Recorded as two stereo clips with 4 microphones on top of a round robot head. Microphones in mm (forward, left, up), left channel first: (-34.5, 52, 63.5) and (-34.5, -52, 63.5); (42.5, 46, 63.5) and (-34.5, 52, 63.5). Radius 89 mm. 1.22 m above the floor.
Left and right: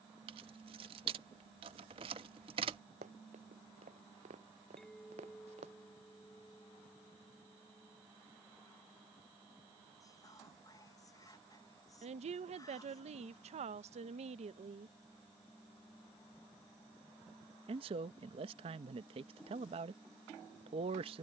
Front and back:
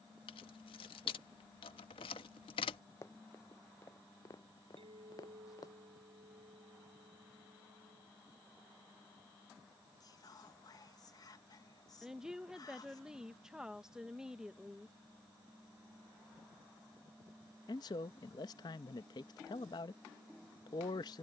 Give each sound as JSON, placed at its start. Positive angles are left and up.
{"t": 0.3, "sound": "keys jangling", "azimuth_deg": -40}
{"t": 3.0, "sound": "running footsteps", "azimuth_deg": -70}
{"t": 4.8, "sound": "a clink", "azimuth_deg": 175}
{"t": 10.0, "sound": "whispering", "azimuth_deg": 30}
{"t": 12.0, "sound": "a woman speaking", "azimuth_deg": -100}
{"t": 17.7, "sound": "a man speaking", "azimuth_deg": -50}